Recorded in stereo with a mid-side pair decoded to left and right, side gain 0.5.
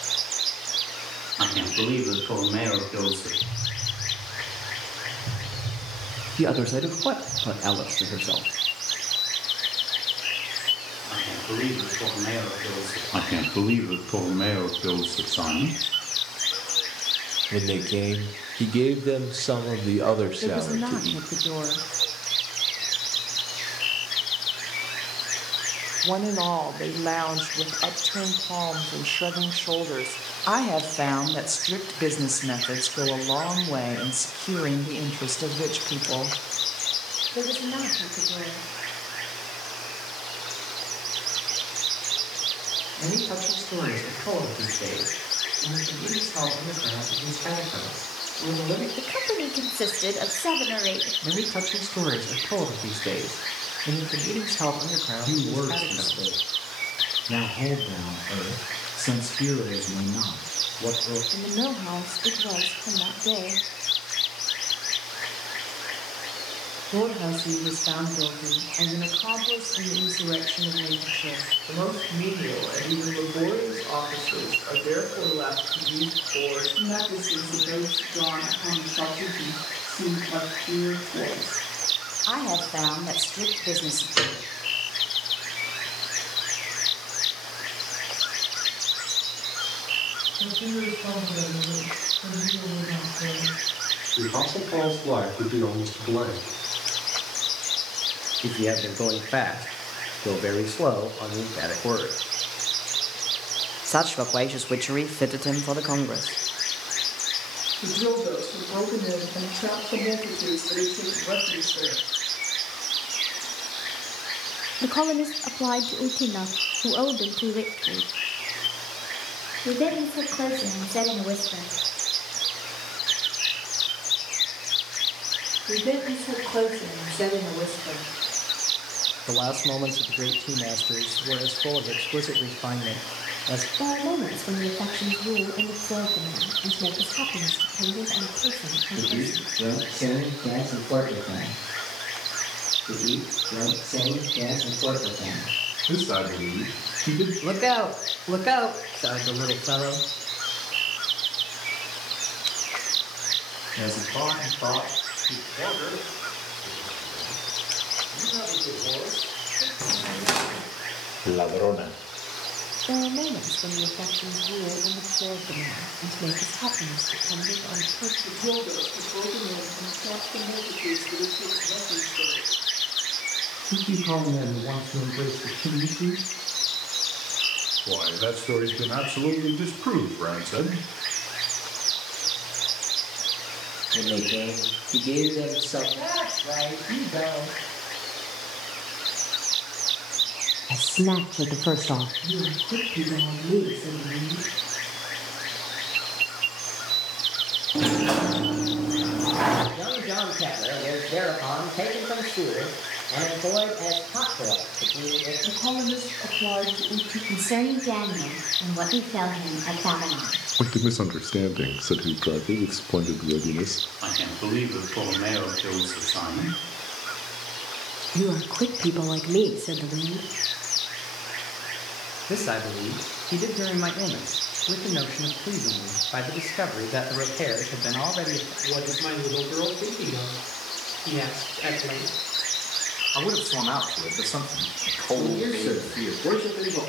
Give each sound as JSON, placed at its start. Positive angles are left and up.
{"t": 1.4, "sound": "a man speaking", "azimuth_deg": -40, "distance_m": 3.0}
{"t": 3.4, "sound": "an explosion", "azimuth_deg": -65, "distance_m": 1.2}
{"t": 6.4, "sound": "a man speaking", "azimuth_deg": -35, "distance_m": 0.9}
{"t": 11.1, "sound": "a man speaking", "azimuth_deg": 15, "distance_m": 4.5}
{"t": 13.1, "sound": "a man speaking", "azimuth_deg": 10, "distance_m": 1.1}
{"t": 17.5, "sound": "a man speaking", "azimuth_deg": -45, "distance_m": 0.8}
{"t": 20.4, "sound": "a woman speaking", "azimuth_deg": 0, "distance_m": 0.8}
{"t": 26.0, "sound": "a woman speaking", "azimuth_deg": -40, "distance_m": 0.6}
{"t": 30.5, "sound": "a woman speaking", "azimuth_deg": 10, "distance_m": 1.1}
{"t": 37.4, "sound": "a woman speaking", "azimuth_deg": 30, "distance_m": 2.5}
{"t": 43.0, "sound": "a man speaking", "azimuth_deg": -15, "distance_m": 4.0}
{"t": 49.0, "sound": "a woman speaking", "azimuth_deg": 30, "distance_m": 1.0}
{"t": 51.2, "sound": "a man speaking", "azimuth_deg": -15, "distance_m": 1.1}
{"t": 55.3, "sound": "a man speaking", "azimuth_deg": 35, "distance_m": 1.2}
{"t": 61.3, "sound": "a woman speaking", "azimuth_deg": 60, "distance_m": 0.8}
{"t": 66.9, "sound": "a woman speaking", "azimuth_deg": -50, "distance_m": 1.4}
{"t": 71.7, "sound": "a woman speaking", "azimuth_deg": -65, "distance_m": 2.5}
{"t": 76.8, "sound": "a woman speaking", "azimuth_deg": 0, "distance_m": 4.0}
{"t": 82.3, "sound": "a woman speaking", "azimuth_deg": 5, "distance_m": 1.5}
{"t": 84.2, "sound": "a piano", "azimuth_deg": -35, "distance_m": 1.3}
{"t": 90.4, "sound": "a woman speaking", "azimuth_deg": -65, "distance_m": 2.5}
{"t": 94.2, "sound": "a man speaking", "azimuth_deg": 15, "distance_m": 4.0}
{"t": 98.4, "sound": "a man speaking", "azimuth_deg": 20, "distance_m": 0.9}
{"t": 103.9, "sound": "a man speaking", "azimuth_deg": -10, "distance_m": 0.7}
{"t": 107.8, "sound": "a woman speaking", "azimuth_deg": 35, "distance_m": 3.5}
{"t": 114.8, "sound": "a woman speaking", "azimuth_deg": 35, "distance_m": 0.7}
{"t": 119.7, "sound": "a woman speaking", "azimuth_deg": 30, "distance_m": 1.3}
{"t": 125.7, "sound": "a woman speaking", "azimuth_deg": -15, "distance_m": 5.0}
{"t": 129.3, "sound": "a man speaking", "azimuth_deg": -30, "distance_m": 1.1}
{"t": 133.8, "sound": "a woman speaking", "azimuth_deg": -10, "distance_m": 2.0}
{"t": 139.0, "sound": "a man speaking", "azimuth_deg": -25, "distance_m": 3.0}
{"t": 142.9, "sound": "a man speaking", "azimuth_deg": -15, "distance_m": 3.0}
{"t": 145.9, "sound": "a man speaking", "azimuth_deg": -15, "distance_m": 2.5}
{"t": 147.4, "sound": "a man speaking", "azimuth_deg": -20, "distance_m": 1.4}
{"t": 153.8, "sound": "a man speaking", "azimuth_deg": 65, "distance_m": 2.0}
{"t": 155.6, "sound": "a man speaking", "azimuth_deg": -35, "distance_m": 5.0}
{"t": 159.8, "sound": "a crack", "azimuth_deg": -20, "distance_m": 2.0}
{"t": 161.2, "sound": "a man speaking", "azimuth_deg": 70, "distance_m": 0.9}
{"t": 162.9, "sound": "a woman speaking", "azimuth_deg": -50, "distance_m": 1.1}
{"t": 168.2, "sound": "a woman speaking", "azimuth_deg": 20, "distance_m": 3.5}
{"t": 173.7, "sound": "a man speaking", "azimuth_deg": -40, "distance_m": 1.9}
{"t": 177.9, "sound": "a man speaking", "azimuth_deg": -65, "distance_m": 1.3}
{"t": 183.9, "sound": "a man speaking", "azimuth_deg": -10, "distance_m": 2.5}
{"t": 185.9, "sound": "a woman speaking", "azimuth_deg": -55, "distance_m": 3.0}
{"t": 190.7, "sound": "a woman speaking", "azimuth_deg": 15, "distance_m": 0.7}
{"t": 192.2, "sound": "a woman speaking", "azimuth_deg": -15, "distance_m": 3.0}
{"t": 197.8, "sound": "a sliding door", "azimuth_deg": -15, "distance_m": 1.1}
{"t": 199.8, "sound": "a man speaking", "azimuth_deg": 0, "distance_m": 1.8}
{"t": 205.4, "sound": "a woman speaking", "azimuth_deg": 15, "distance_m": 3.0}
{"t": 207.3, "sound": "a woman speaking", "azimuth_deg": -45, "distance_m": 2.5}
{"t": 210.6, "sound": "a man speaking", "azimuth_deg": 40, "distance_m": 0.7}
{"t": 214.0, "sound": "a man speaking", "azimuth_deg": -65, "distance_m": 2.0}
{"t": 218.2, "sound": "a woman speaking", "azimuth_deg": -35, "distance_m": 1.0}
{"t": 222.3, "sound": "a man speaking", "azimuth_deg": 50, "distance_m": 1.6}
{"t": 228.6, "sound": "a woman speaking", "azimuth_deg": 55, "distance_m": 2.5}
{"t": 233.2, "sound": "a man speaking", "azimuth_deg": 0, "distance_m": 2.0}
{"t": 235.2, "sound": "a man speaking", "azimuth_deg": 30, "distance_m": 3.0}